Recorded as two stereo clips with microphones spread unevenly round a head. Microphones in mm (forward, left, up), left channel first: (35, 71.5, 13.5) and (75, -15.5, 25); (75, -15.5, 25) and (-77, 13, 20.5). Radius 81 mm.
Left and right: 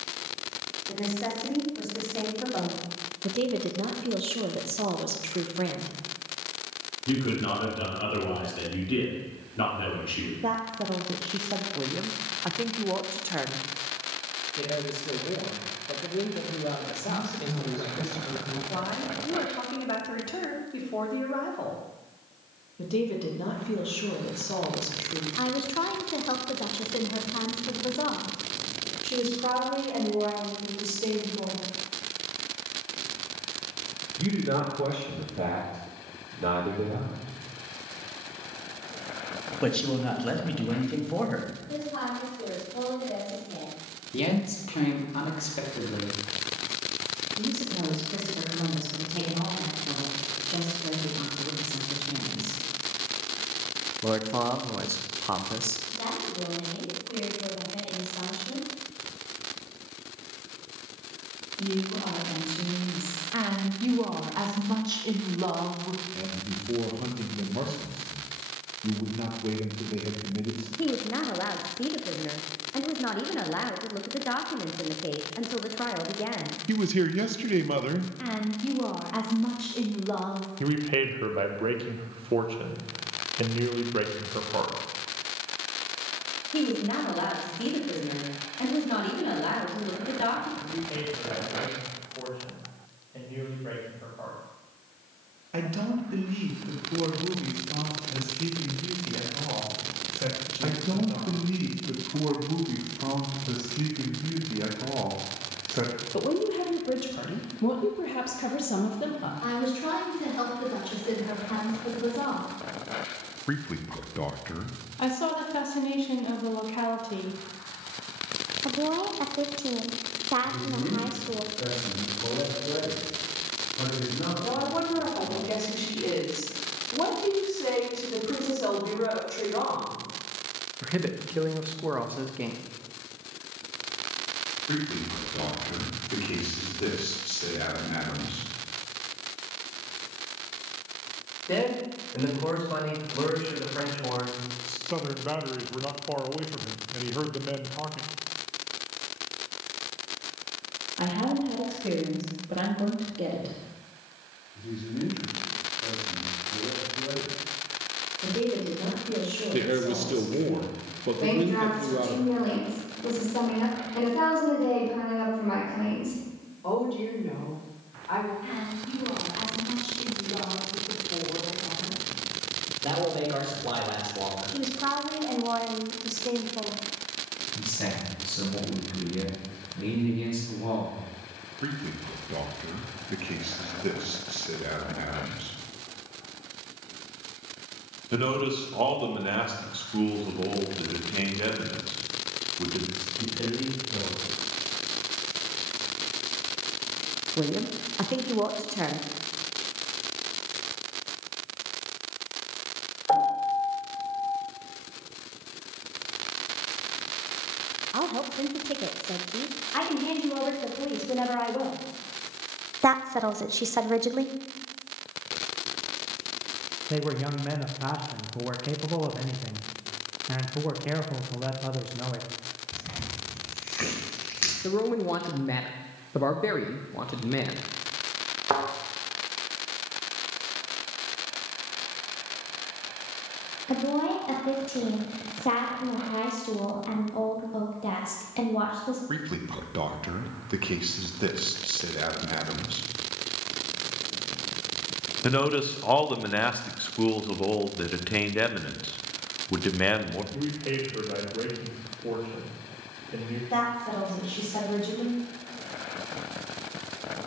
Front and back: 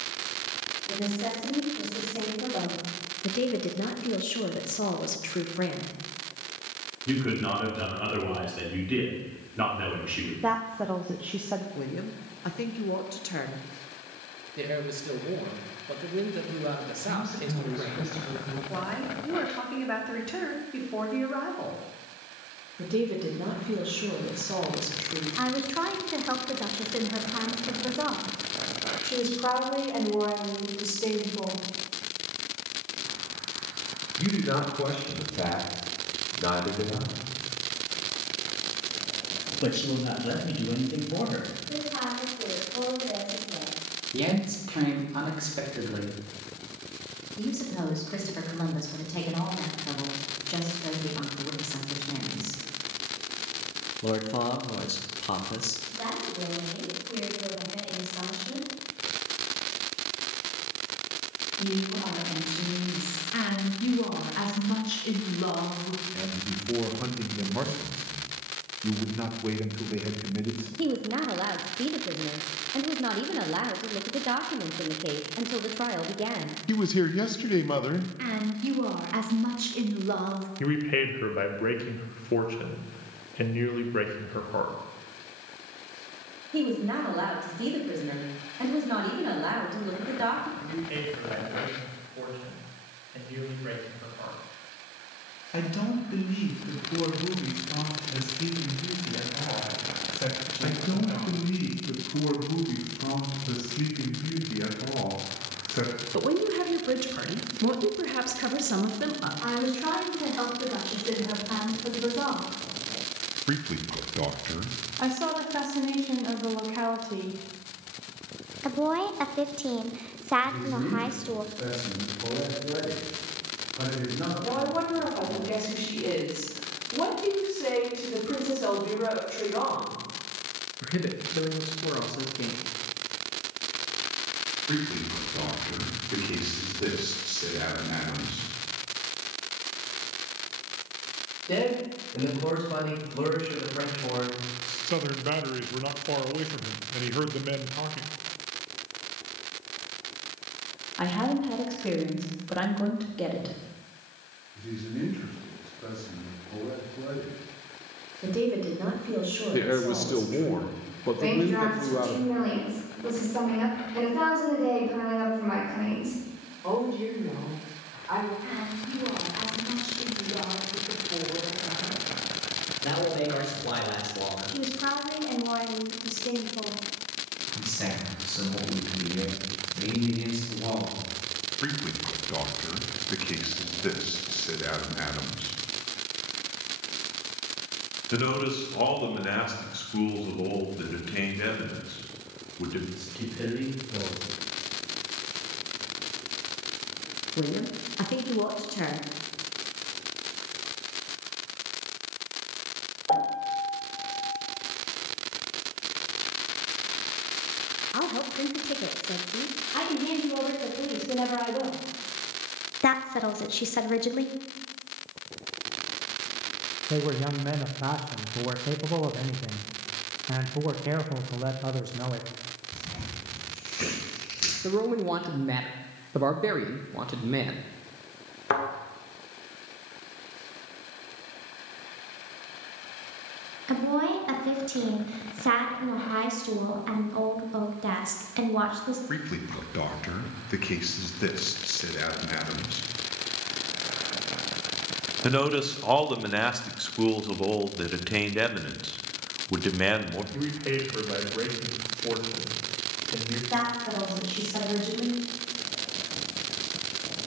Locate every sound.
0.9 s a woman speaking: 45° left, 3.5 m
3.2 s a woman speaking: 50° right, 1.0 m
7.1 s a man speaking: 85° left, 2.5 m
10.4 s a woman speaking: 110° right, 0.5 m
11.8 s a woman speaking: 5° left, 0.8 m
14.6 s a man speaking: 140° left, 1.3 m
17.0 s a woman speaking: 55° left, 3.5 m
18.7 s a woman speaking: 75° left, 2 m
22.8 s a woman speaking: 115° left, 1.7 m
25.4 s a woman speaking: 90° left, 1.1 m
29.0 s a woman speaking: 85° right, 2 m
34.2 s a man speaking: 65° right, 1.5 m
39.6 s a man speaking: 35° left, 1.9 m
41.7 s a woman speaking: 105° left, 3 m
44.1 s a man speaking: 110° left, 1.8 m
47.4 s a woman speaking: 85° right, 2.0 m
54.0 s a man speaking: 5° right, 0.7 m
55.9 s a woman speaking: 100° left, 4.5 m
61.6 s a woman speaking: 90° left, 3.5 m
63.3 s a woman speaking: 20° right, 1.3 m
66.1 s a man speaking: 115° right, 0.9 m
70.8 s a woman speaking: 140° left, 0.6 m
76.7 s a man speaking: 75° right, 0.5 m
78.2 s a woman speaking: 160° right, 1.0 m
80.6 s a man speaking: 45° right, 1.0 m
86.5 s a woman speaking: 100° left, 2 m
90.6 s a man speaking: 175° right, 3 m
95.5 s a man speaking: 65° right, 1.7 m
100.6 s a man speaking: 25° right, 1.2 m
106.1 s a woman speaking: 155° left, 0.8 m
109.4 s a woman speaking: 90° left, 3.5 m
113.5 s a man speaking: 175° left, 0.6 m
115.0 s a woman speaking: 100° left, 1.4 m
118.6 s a woman speaking: 110° right, 0.6 m
120.4 s a man speaking: 85° left, 4 m
124.4 s a woman speaking: 65° left, 3.5 m
130.8 s a man speaking: 5° left, 1.0 m
134.7 s a man speaking: 105° left, 3 m
141.5 s a man speaking: 50° left, 5 m
144.9 s a man speaking: 150° right, 0.5 m
151.0 s a woman speaking: 95° right, 1.8 m
154.6 s a man speaking: 80° left, 3.5 m
158.2 s a woman speaking: 115° right, 2 m
159.5 s a man speaking: 80° right, 0.9 m
161.2 s a woman speaking: 85° left, 4 m
166.6 s a woman speaking: 95° left, 4.5 m
168.4 s a woman speaking: 100° left, 4.5 m
172.8 s a man speaking: 30° right, 2 m
174.5 s a woman speaking: 15° right, 1.7 m
177.6 s a man speaking: 80° left, 5 m
181.6 s a man speaking: 95° right, 1.1 m
188.1 s a man speaking: 40° right, 1.5 m
192.9 s a man speaking: 80° left, 3.5 m
197.4 s a woman speaking: straight ahead, 0.8 m
203.1 s a piano: 45° left, 4 m
207.9 s a woman speaking: 40° right, 0.7 m
209.7 s a woman speaking: 50° left, 2 m
212.8 s a woman speaking: 5° right, 0.6 m
216.9 s a man speaking: 150° right, 0.5 m
222.7 s tearing paper: 45° left, 4.5 m
224.6 s a man speaking: 120° left, 0.5 m
228.5 s a thud: 25° right, 1.6 m
233.7 s a woman speaking: 165° left, 1.3 m
239.1 s a man speaking: 35° right, 1.0 m
245.2 s a man speaking: 95° left, 0.6 m
250.3 s a man speaking: 110° right, 1.6 m
253.5 s a woman speaking: 80° left, 4 m